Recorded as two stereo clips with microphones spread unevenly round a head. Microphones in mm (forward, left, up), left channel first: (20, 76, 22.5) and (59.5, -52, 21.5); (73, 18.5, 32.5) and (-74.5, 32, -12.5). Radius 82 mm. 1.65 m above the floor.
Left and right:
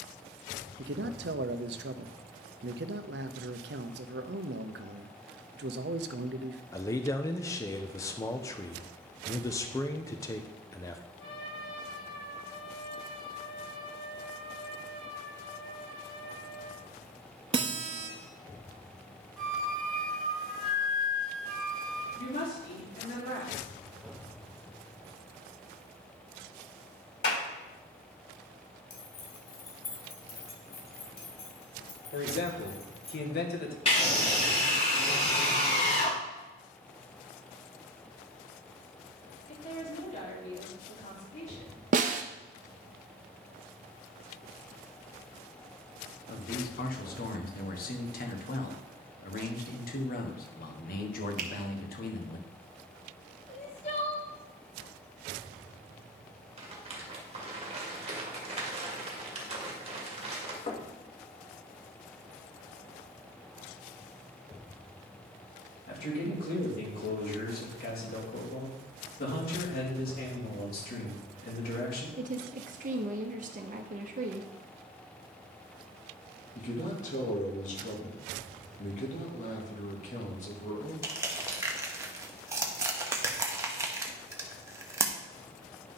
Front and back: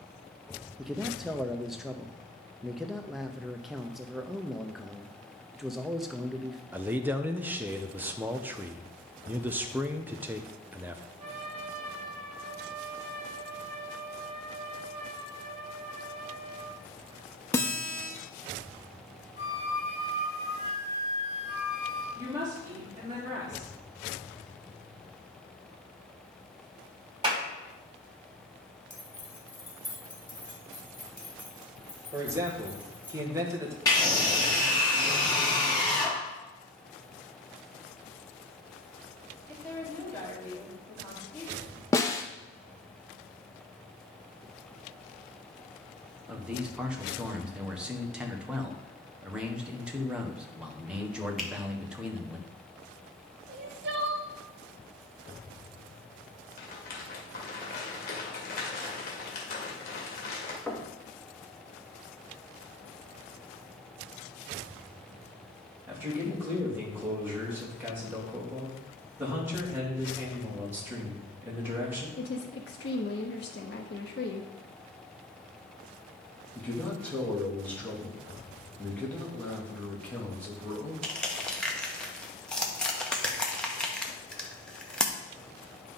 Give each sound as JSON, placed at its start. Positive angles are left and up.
{"t": 0.8, "sound": "a man speaking", "azimuth_deg": -95, "distance_m": 0.6}
{"t": 6.7, "sound": "a man speaking", "azimuth_deg": 75, "distance_m": 0.6}
{"t": 11.2, "sound": "a trumpet", "azimuth_deg": 120, "distance_m": 3.0}
{"t": 17.5, "sound": "a guitar", "azimuth_deg": -45, "distance_m": 1.1}
{"t": 19.4, "sound": "a flute", "azimuth_deg": 25, "distance_m": 3.5}
{"t": 22.2, "sound": "a woman speaking", "azimuth_deg": 100, "distance_m": 3.5}
{"t": 27.2, "sound": "a clap", "azimuth_deg": 110, "distance_m": 3.5}
{"t": 28.9, "sound": "keys jangling", "azimuth_deg": 65, "distance_m": 2.0}
{"t": 32.1, "sound": "a man speaking", "azimuth_deg": 100, "distance_m": 1.7}
{"t": 33.9, "sound": "a scream", "azimuth_deg": 65, "distance_m": 4.5}
{"t": 39.5, "sound": "a woman speaking", "azimuth_deg": 70, "distance_m": 3.5}
{"t": 41.9, "sound": "a snare drum", "azimuth_deg": -60, "distance_m": 0.7}
{"t": 46.3, "sound": "a man speaking", "azimuth_deg": 90, "distance_m": 1.5}
{"t": 51.4, "sound": "a finger snap", "azimuth_deg": -85, "distance_m": 1.0}
{"t": 53.5, "sound": "crying", "azimuth_deg": 160, "distance_m": 1.5}
{"t": 56.6, "sound": "a rattle", "azimuth_deg": -30, "distance_m": 1.9}
{"t": 60.7, "sound": "knocking", "azimuth_deg": 70, "distance_m": 1.6}
{"t": 65.9, "sound": "a man speaking", "azimuth_deg": 95, "distance_m": 3.5}
{"t": 72.2, "sound": "a woman speaking", "azimuth_deg": -40, "distance_m": 0.9}
{"t": 76.5, "sound": "a man speaking", "azimuth_deg": 75, "distance_m": 2.5}
{"t": 81.0, "sound": "crushing", "azimuth_deg": -35, "distance_m": 1.0}